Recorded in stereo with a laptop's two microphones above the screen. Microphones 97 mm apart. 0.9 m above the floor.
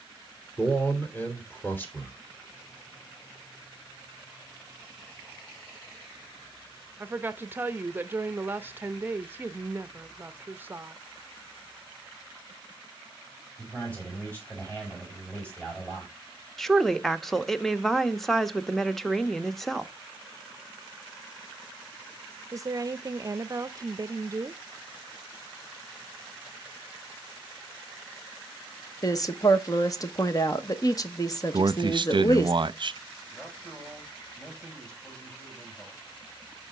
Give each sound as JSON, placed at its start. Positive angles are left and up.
{"t": 0.6, "sound": "a man speaking", "side_deg": 20, "distance_m": 3.0}
{"t": 7.0, "sound": "a woman speaking", "side_deg": -20, "distance_m": 0.6}
{"t": 13.6, "sound": "a man speaking", "side_deg": 20, "distance_m": 5.0}
{"t": 16.6, "sound": "a woman speaking", "side_deg": 0, "distance_m": 0.9}
{"t": 22.5, "sound": "a woman speaking", "side_deg": -35, "distance_m": 0.6}
{"t": 29.0, "sound": "a woman speaking", "side_deg": 40, "distance_m": 1.0}
{"t": 31.5, "sound": "a man speaking", "side_deg": -55, "distance_m": 0.6}
{"t": 33.3, "sound": "a man speaking", "side_deg": 5, "distance_m": 5.0}